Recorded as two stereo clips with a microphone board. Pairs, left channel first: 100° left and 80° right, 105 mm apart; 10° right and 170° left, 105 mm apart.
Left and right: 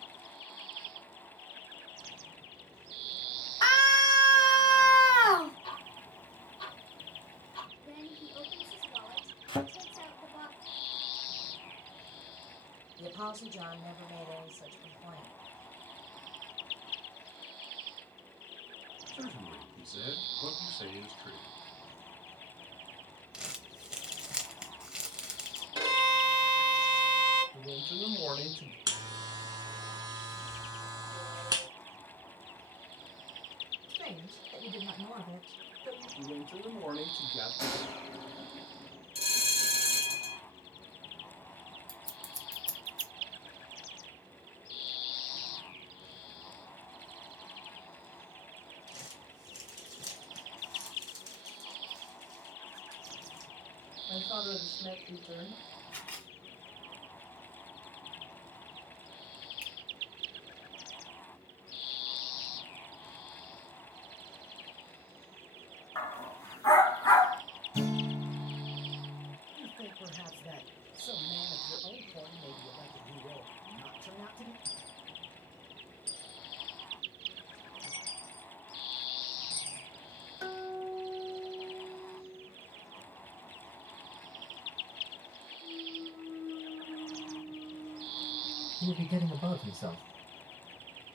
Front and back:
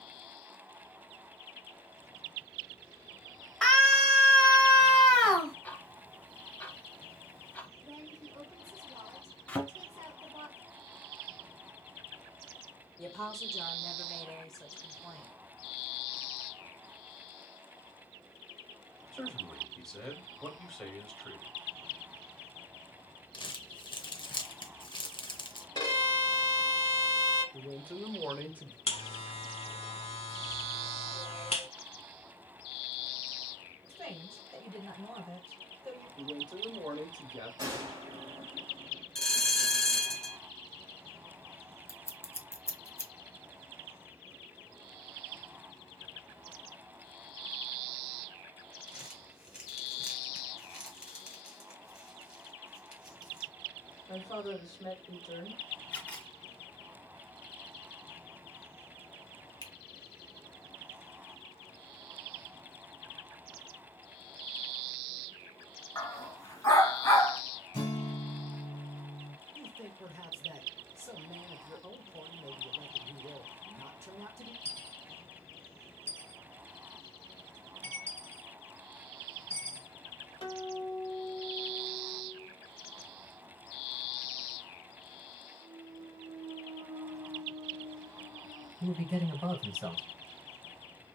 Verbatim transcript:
The Apology Jar never made any such complaint. Certainly, he said. What you say is true. We went in the morning to... Strange that you did not know of it. We went in the morning to get... My father has met Peter. You think perhaps that some man of your own point, maybe elected, who will not turn out to be? He will be getting above himself.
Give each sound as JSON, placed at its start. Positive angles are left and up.
{"t": 3.6, "sound": "a scream", "azimuth_deg": 70, "distance_m": 1.7}
{"t": 5.6, "sound": "ticking", "azimuth_deg": 60, "distance_m": 0.5}
{"t": 7.8, "sound": "a woman speaking", "azimuth_deg": 180, "distance_m": 1.1}
{"t": 9.5, "sound": "a thud", "azimuth_deg": 65, "distance_m": 1.6}
{"t": 13.0, "sound": "a woman speaking", "azimuth_deg": -95, "distance_m": 1.0}
{"t": 19.1, "sound": "a man speaking", "azimuth_deg": -95, "distance_m": 1.4}
{"t": 23.3, "sound": "crumpling", "azimuth_deg": 0, "distance_m": 0.6}
{"t": 25.8, "sound": "a violin", "azimuth_deg": -45, "distance_m": 1.3}
{"t": 27.5, "sound": "a man speaking", "azimuth_deg": -130, "distance_m": 0.9}
{"t": 28.9, "sound": "a buzzer", "azimuth_deg": -25, "distance_m": 0.6}
{"t": 33.9, "sound": "a woman speaking", "azimuth_deg": -115, "distance_m": 1.7}
{"t": 36.2, "sound": "a man speaking", "azimuth_deg": 165, "distance_m": 1.5}
{"t": 37.6, "sound": "a gunshot", "azimuth_deg": 145, "distance_m": 1.3}
{"t": 39.1, "sound": "a bell", "azimuth_deg": -95, "distance_m": 0.7}
{"t": 41.9, "sound": "scissors", "azimuth_deg": -65, "distance_m": 0.6}
{"t": 48.9, "sound": "crumpling", "azimuth_deg": -110, "distance_m": 1.9}
{"t": 54.1, "sound": "a woman speaking", "azimuth_deg": -50, "distance_m": 1.3}
{"t": 55.9, "sound": "a camera shutter", "azimuth_deg": 50, "distance_m": 1.0}
{"t": 59.6, "sound": "a finger snap", "azimuth_deg": -10, "distance_m": 0.9}
{"t": 66.0, "sound": "a dog barking", "azimuth_deg": 45, "distance_m": 0.8}
{"t": 67.7, "sound": "a guitar", "azimuth_deg": -30, "distance_m": 1.9}
{"t": 69.5, "sound": "a man speaking", "azimuth_deg": 150, "distance_m": 1.0}
{"t": 74.7, "sound": "a dropped coin", "azimuth_deg": 65, "distance_m": 1.5}
{"t": 80.4, "sound": "a guitar", "azimuth_deg": -20, "distance_m": 0.9}
{"t": 85.6, "sound": "a clunk", "azimuth_deg": -140, "distance_m": 1.0}
{"t": 88.8, "sound": "a man speaking", "azimuth_deg": -105, "distance_m": 1.8}